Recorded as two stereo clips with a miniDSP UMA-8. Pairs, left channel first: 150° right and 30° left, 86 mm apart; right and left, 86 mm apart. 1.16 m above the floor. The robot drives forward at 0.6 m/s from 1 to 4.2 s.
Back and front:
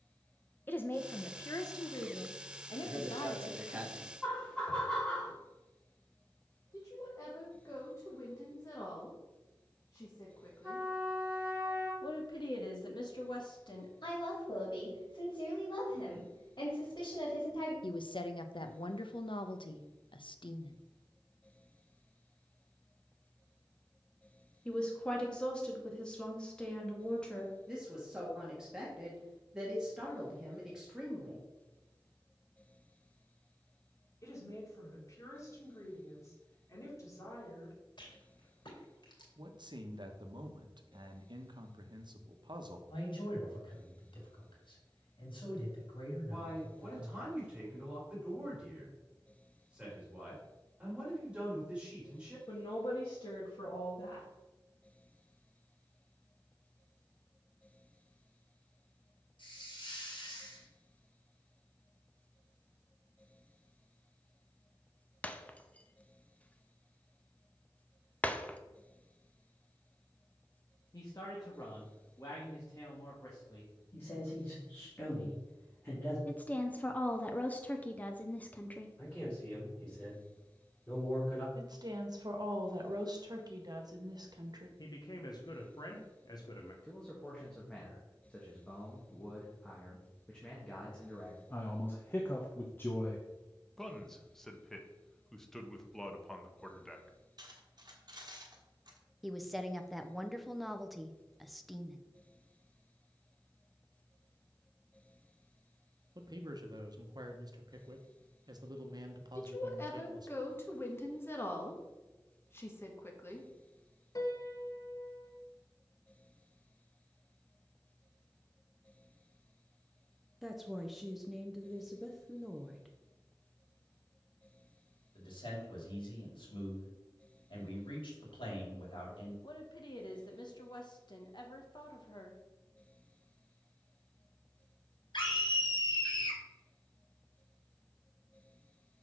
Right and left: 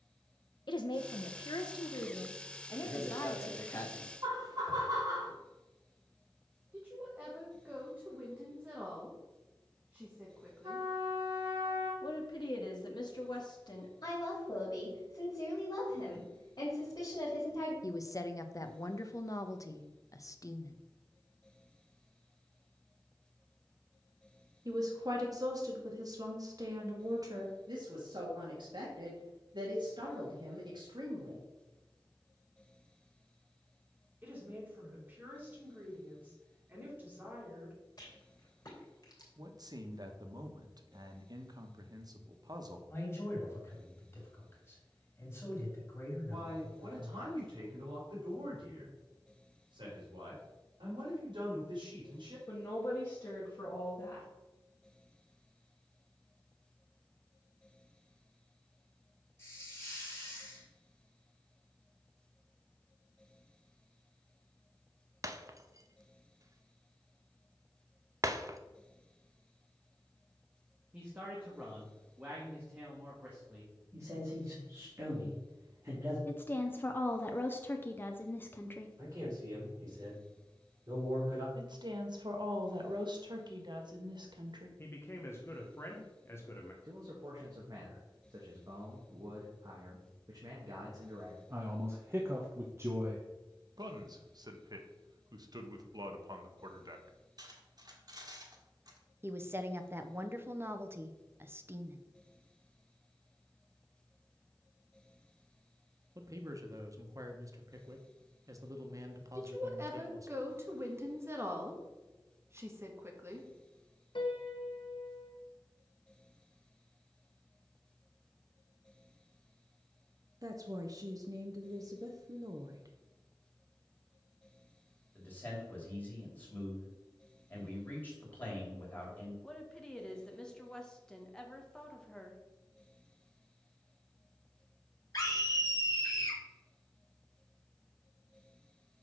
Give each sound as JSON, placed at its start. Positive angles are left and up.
{"t": 0.7, "sound": "a woman speaking", "azimuth_deg": -85, "distance_m": 1.0}
{"t": 2.8, "sound": "a man speaking", "azimuth_deg": -25, "distance_m": 1.8}
{"t": 4.2, "sound": "laughter", "azimuth_deg": 130, "distance_m": 2.5}
{"t": 6.7, "sound": "a woman speaking", "azimuth_deg": 160, "distance_m": 1.4}
{"t": 10.6, "sound": "a trumpet", "azimuth_deg": 105, "distance_m": 3.5}
{"t": 12.0, "sound": "a woman speaking", "azimuth_deg": -125, "distance_m": 1.8}
{"t": 14.0, "sound": "a woman speaking", "azimuth_deg": -125, "distance_m": 2.5}
{"t": 17.8, "sound": "a woman speaking", "azimuth_deg": -140, "distance_m": 0.8}
{"t": 24.6, "sound": "a woman speaking", "azimuth_deg": 130, "distance_m": 2.0}
{"t": 27.7, "sound": "a woman speaking", "azimuth_deg": 115, "distance_m": 1.7}
{"t": 34.2, "sound": "a woman speaking", "azimuth_deg": 160, "distance_m": 3.0}
{"t": 38.0, "sound": "a rattle", "azimuth_deg": -130, "distance_m": 2.5}
{"t": 39.4, "sound": "a man speaking", "azimuth_deg": 55, "distance_m": 1.0}
{"t": 42.9, "sound": "a man speaking", "azimuth_deg": -150, "distance_m": 3.0}
{"t": 46.2, "sound": "a man speaking", "azimuth_deg": 110, "distance_m": 3.5}
{"t": 52.5, "sound": "a woman speaking", "azimuth_deg": -145, "distance_m": 1.6}
{"t": 59.4, "sound": "a hiss", "azimuth_deg": -150, "distance_m": 3.0}
{"t": 65.2, "sound": "breaking glass", "azimuth_deg": 140, "distance_m": 0.6}
{"t": 70.9, "sound": "a man speaking", "azimuth_deg": 160, "distance_m": 1.7}
{"t": 73.9, "sound": "a man speaking", "azimuth_deg": 145, "distance_m": 2.0}
{"t": 76.3, "sound": "a woman speaking", "azimuth_deg": -105, "distance_m": 0.6}
{"t": 79.0, "sound": "a man speaking", "azimuth_deg": 135, "distance_m": 4.0}
{"t": 81.5, "sound": "a woman speaking", "azimuth_deg": 65, "distance_m": 1.5}
{"t": 84.8, "sound": "a man speaking", "azimuth_deg": -140, "distance_m": 1.0}
{"t": 86.8, "sound": "a man speaking", "azimuth_deg": 130, "distance_m": 1.5}
{"t": 91.5, "sound": "a man speaking", "azimuth_deg": 145, "distance_m": 0.8}
{"t": 93.8, "sound": "a man speaking", "azimuth_deg": 125, "distance_m": 1.1}
{"t": 97.4, "sound": "cutlery clinking", "azimuth_deg": 55, "distance_m": 1.3}
{"t": 99.2, "sound": "a woman speaking", "azimuth_deg": 120, "distance_m": 0.7}
{"t": 106.2, "sound": "a man speaking", "azimuth_deg": 50, "distance_m": 1.0}
{"t": 109.3, "sound": "a woman speaking", "azimuth_deg": 150, "distance_m": 1.5}
{"t": 114.2, "sound": "a piano", "azimuth_deg": -105, "distance_m": 1.0}
{"t": 120.4, "sound": "a woman speaking", "azimuth_deg": 115, "distance_m": 0.7}
{"t": 125.2, "sound": "a man speaking", "azimuth_deg": -160, "distance_m": 3.0}
{"t": 129.4, "sound": "a woman speaking", "azimuth_deg": -170, "distance_m": 1.4}
{"t": 135.1, "sound": "a scream", "azimuth_deg": -140, "distance_m": 3.0}